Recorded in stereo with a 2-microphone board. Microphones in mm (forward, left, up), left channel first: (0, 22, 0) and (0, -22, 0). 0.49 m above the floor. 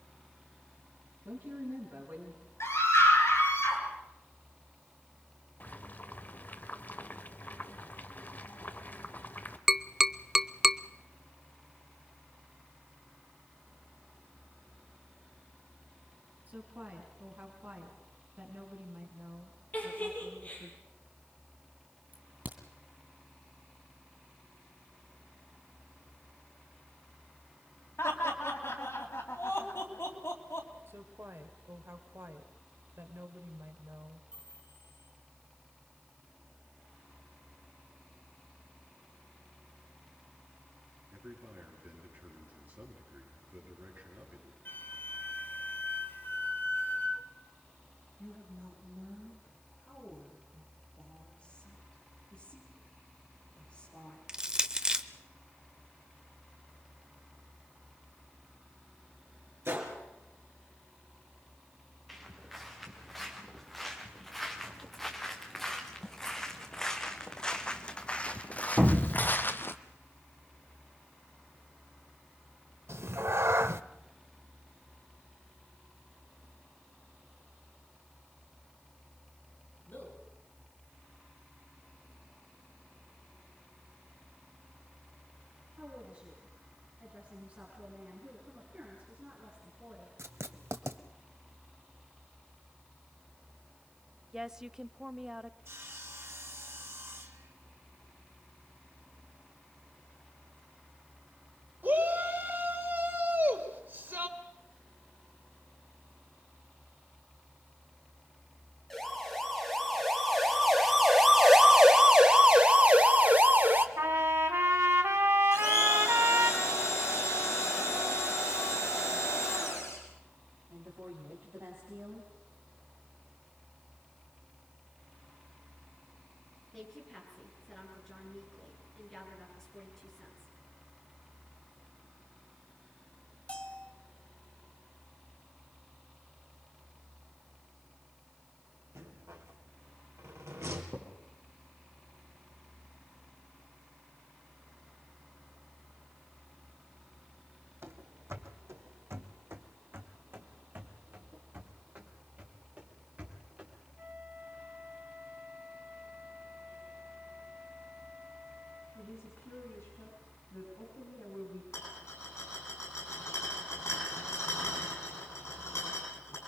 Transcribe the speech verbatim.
Don't you remember when... So quiet, oh how quiet, that nobody might know. So quiet, oh how quiet, that nobody might know. Every buyer then determines in some degree the direction of it. You have not learned how far sight the secret of stars. How old is you? Addressing himself to a man who, from appearance, was not less than forty. Yes, you can pour me out a... Before you entered the Bastille? Thank you, Patsy, said Uncle John meekly, and gathered up his forty-two cents. It is a curious shut that open there will be.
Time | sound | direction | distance
1.2 | a man speaking | 50° right (ahead or behind) | 5.5 m
2.6 | a scream | 85° left | 9 m
5.6 | boiling | 40° left (ahead or behind) | 0.9 m
9.7 | tapping | 10° right (ahead or behind) | 0.6 m
16.5 | a woman speaking | 35° right (ahead or behind) | 4 m
19.7 | a giggle | 35° left (ahead or behind) | 7 m
22.1 | a crack | 45° right (ahead or behind) | 2.5 m
28.0 | laughter | 75° left (ahead or behind) | 4 m
30.9 | a woman speaking | 60° right (ahead or behind) | 1.8 m
34.3 | a chime | 20° right (ahead or behind) | 9 m
41.1 | a man speaking | 45° right (ahead or behind) | 6.5 m
44.6 | a flute | 50° left (ahead or behind) | 1.6 m
48.2 | a woman speaking | 25° left (ahead or behind) | 9.5 m
54.3 | crushing | 15° right (ahead or behind) | 0.9 m
59.6 | a gunshot | 60° right (ahead or behind) | 4.5 m
62.1 | footsteps | centre (ahead or behind) | 4.5 m
68.8 | an explosion | 20° right (ahead or behind) | 0.8 m
72.9 | a cat meowing | 70° right (ahead or behind) | 0.6 m
79.9 | a man speaking | 45° left (ahead or behind) | 7.5 m
85.8 | a woman speaking | 30° right (ahead or behind) | 5.5 m
90.2 | writing | 85° right | 1.0 m
94.3 | a woman speaking | 15° right (ahead or behind) | 0.7 m
95.7 | sawing | 75° right (ahead or behind) | 2 m
101.8 | a shout | 50° right (ahead or behind) | 2 m
108.9 | a siren | 5° left (ahead or behind) | 4 m
114.0 | a trumpet | 70° right (ahead or behind) | 1.7 m
115.5 | a blender | 85° left | 7 m
120.7 | a woman speaking | 50° right (ahead or behind) | 4.5 m
126.7 | a woman speaking | 5° left (ahead or behind) | 7.5 m
133.5 | a bell | 30° left (ahead or behind) | 2 m
138.9 | a rattle | 85° right | 3 m
140.9 | a thud | 25° right (ahead or behind) | 6.5 m
147.8 | running footsteps | 60° right (ahead or behind) | 1.4 m
154.0 | a flute | 40° right (ahead or behind) | 4.5 m
158.9 | a woman speaking | 75° left (ahead or behind) | 4.5 m
161.7 | a rattle | 90° left | 9 m